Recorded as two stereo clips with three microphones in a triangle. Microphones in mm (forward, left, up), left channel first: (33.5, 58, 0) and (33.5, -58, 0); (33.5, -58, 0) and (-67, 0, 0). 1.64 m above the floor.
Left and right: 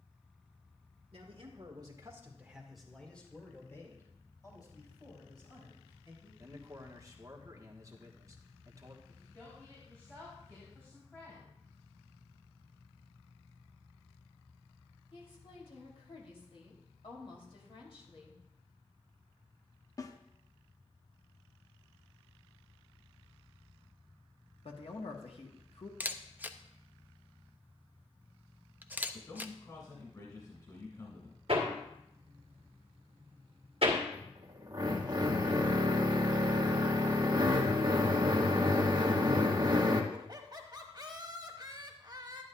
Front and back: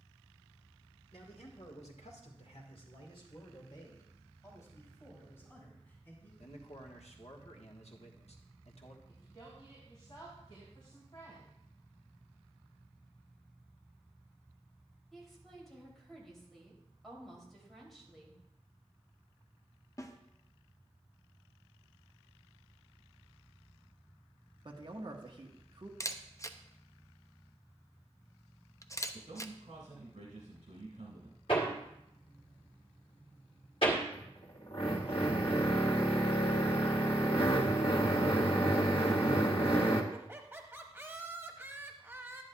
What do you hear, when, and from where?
1.1 s a man speaking: 60° right, 2 m; by 6.3 s 45° left, 5 m
6.4 s a man speaking: 30° right, 1.4 m
9.1 s a woman speaking: 15° left, 3.5 m
15.1 s a woman speaking: 60° left, 3 m
20.0 s a snare drum: 30° left, 0.7 m
24.6 s a man speaking: 110° left, 1.1 m
26.0 s a camera shutter: 35° right, 0.5 m
29.1 s a man speaking: 145° left, 1.9 m
31.5 s hammering: 65° right, 2 m
34.1 s a drill: 50° right, 1.4 m
40.1 s laughter: 135° right, 1.0 m